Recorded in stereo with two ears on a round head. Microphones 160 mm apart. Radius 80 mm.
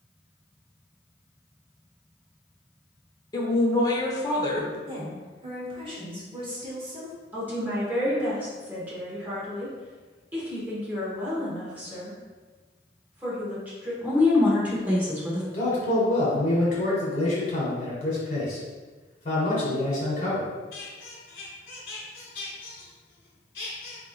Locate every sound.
3.3 s a woman speaking: 20° left (ahead or behind), 0.8 m
4.9 s a woman speaking: 30° right (ahead or behind), 1.3 m
7.3 s a woman speaking: 10° right (ahead or behind), 1.2 m
14.0 s a woman speaking: 10° right (ahead or behind), 0.8 m
15.5 s a man speaking: 45° left (ahead or behind), 1.9 m
20.7 s a squeak: 80° left, 1.5 m